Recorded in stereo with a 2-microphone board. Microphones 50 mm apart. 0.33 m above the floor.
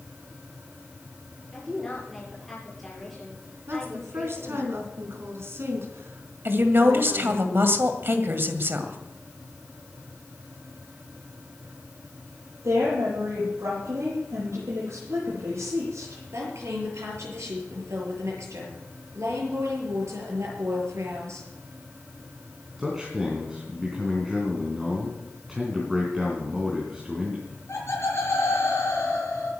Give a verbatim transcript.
I do not make a path of gyrations. That's the first time I've been called a saint. Have you noticed how the muscle anchors himself? Their memory abruptly and inexplicably ceased. Then clean the pouch of the sheep and fill with the mixture. Lay in boiling water and let boil three hours. Such things, becoming generally known, tend to break down the motives to India.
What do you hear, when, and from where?
1.5 s a woman speaking: centre (ahead or behind), 7 m
3.7 s a woman speaking: 55° right (ahead or behind), 4 m
6.5 s a woman speaking: 50° right (ahead or behind), 1.9 m
12.6 s a woman speaking: 80° right, 9.5 m
16.3 s a woman speaking: 75° right (ahead or behind), 7 m
22.8 s a man speaking: 5° right (ahead or behind), 3.5 m
27.5 s laughter: 70° left (ahead or behind), 7 m